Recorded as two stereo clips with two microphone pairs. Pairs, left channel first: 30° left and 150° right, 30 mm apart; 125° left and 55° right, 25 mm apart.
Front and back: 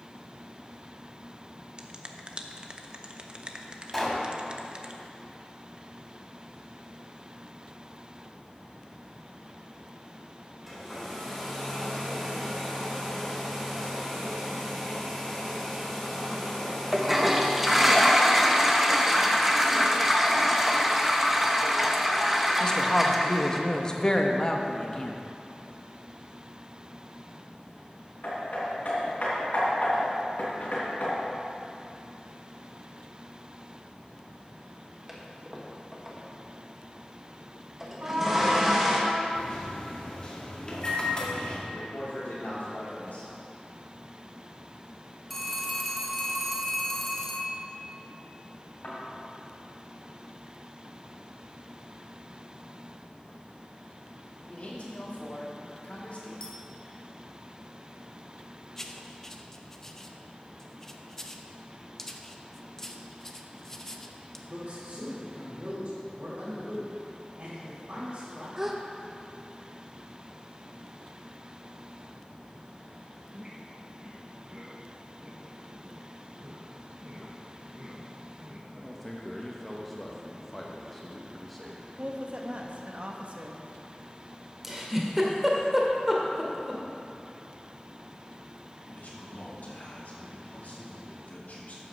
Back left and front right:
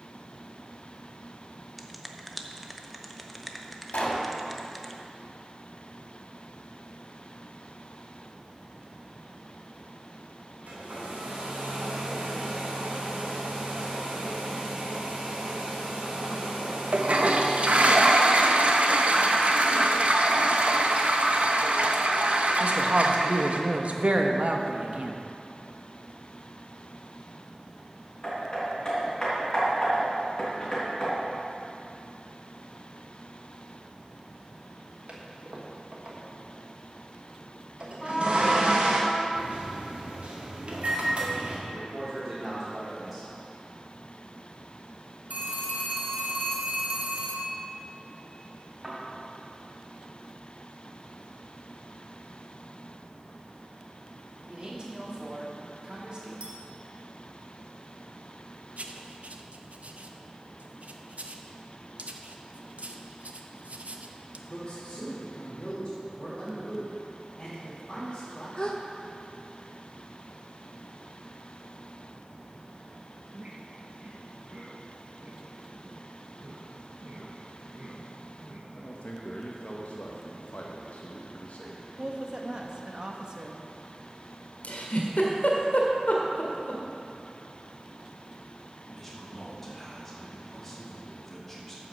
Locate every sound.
1.8 s a finger snap: 150° right, 0.7 m
3.9 s a pop: 115° left, 2.5 m
10.7 s a hair dryer: 55° right, 3 m
16.9 s a toilet flushing: 70° right, 0.8 m
22.6 s a woman speaking: 30° right, 0.9 m
28.2 s hammering: 55° left, 3 m
35.1 s a toilet flushing: 75° right, 1.4 m
38.0 s a trumpet: 165° right, 1.7 m
39.4 s a microwave: 25° right, 1.9 m
41.7 s a man speaking: 25° left, 3.5 m
45.3 s a phone ringing: 55° right, 1.8 m
48.8 s a thud: 25° left, 3.5 m
54.5 s a man speaking: 5° right, 2.5 m
56.4 s a clink: 35° right, 1.5 m
58.8 s writing: 45° right, 0.6 m
64.5 s a man speaking: 175° right, 3.5 m
68.6 s a gasp: 145° left, 0.9 m
73.3 s a squeak: 90° right, 2.5 m
78.7 s a man speaking: 120° left, 1.0 m
82.0 s a woman speaking: 110° right, 1.0 m
84.6 s a giggle: 135° left, 1.5 m
88.9 s a man speaking: 45° left, 2.5 m